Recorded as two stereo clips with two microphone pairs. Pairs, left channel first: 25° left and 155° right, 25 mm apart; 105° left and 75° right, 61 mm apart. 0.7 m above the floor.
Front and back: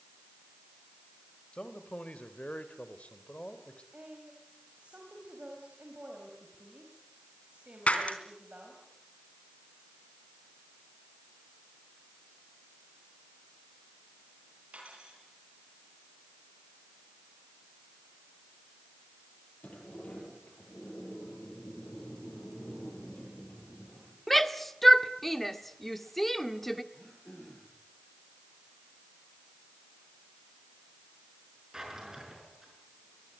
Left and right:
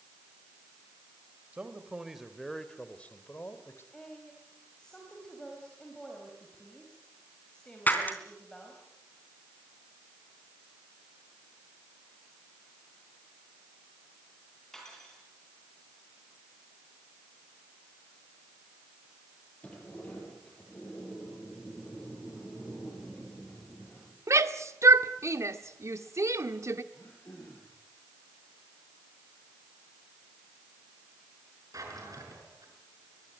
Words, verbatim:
Some of the ponies are very troublesome, but all... Ex a something to roast and boil, if you please, stammered Lady Isabel. Mister Penis, you seem to be...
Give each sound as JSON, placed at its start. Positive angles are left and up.
{"t": 1.5, "sound": "a man speaking", "azimuth_deg": -10, "distance_m": 3.0}
{"t": 3.9, "sound": "a woman speaking", "azimuth_deg": 180, "distance_m": 4.5}
{"t": 7.9, "sound": "breaking glass", "azimuth_deg": 45, "distance_m": 3.5}
{"t": 14.7, "sound": "cutlery clinking", "azimuth_deg": -175, "distance_m": 9.0}
{"t": 19.6, "sound": "a sliding door", "azimuth_deg": 40, "distance_m": 9.5}
{"t": 24.3, "sound": "a shout", "azimuth_deg": -55, "distance_m": 1.4}
{"t": 26.9, "sound": "throat clearing", "azimuth_deg": 90, "distance_m": 8.0}
{"t": 31.7, "sound": "a drawer", "azimuth_deg": -90, "distance_m": 6.0}